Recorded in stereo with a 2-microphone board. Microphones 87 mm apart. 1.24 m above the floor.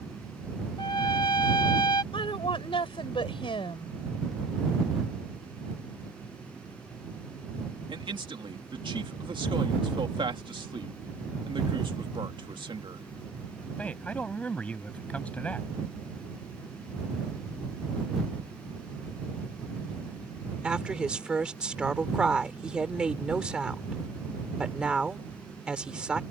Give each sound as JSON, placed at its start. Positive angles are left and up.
{"t": 0.8, "sound": "a trumpet", "side_deg": 60}
{"t": 2.1, "sound": "a woman speaking", "side_deg": 85}
{"t": 7.9, "sound": "a man speaking", "side_deg": -70}
{"t": 13.8, "sound": "a man speaking", "side_deg": 15}
{"t": 20.6, "sound": "a woman speaking", "side_deg": -10}